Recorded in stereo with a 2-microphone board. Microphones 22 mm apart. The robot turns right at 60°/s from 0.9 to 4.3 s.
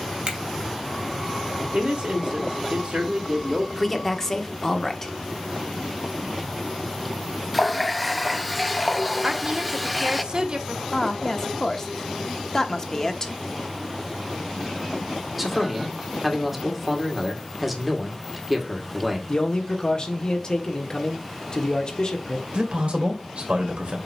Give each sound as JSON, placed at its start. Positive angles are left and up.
{"t": 0.3, "sound": "a finger snap", "side_deg": -55, "distance_m": 2.5}
{"t": 1.7, "sound": "a man speaking", "azimuth_deg": -140, "distance_m": 1.4}
{"t": 3.8, "sound": "a woman speaking", "azimuth_deg": 0, "distance_m": 1.2}
{"t": 7.5, "sound": "a running tap", "side_deg": 5, "distance_m": 0.5}
{"t": 9.2, "sound": "a woman speaking", "side_deg": -45, "distance_m": 1.4}
{"t": 10.9, "sound": "a woman speaking", "side_deg": 25, "distance_m": 0.8}
{"t": 15.4, "sound": "a man speaking", "side_deg": -5, "distance_m": 1.7}
{"t": 19.3, "sound": "a man speaking", "side_deg": 40, "distance_m": 1.5}
{"t": 22.5, "sound": "a man speaking", "side_deg": -65, "distance_m": 2.0}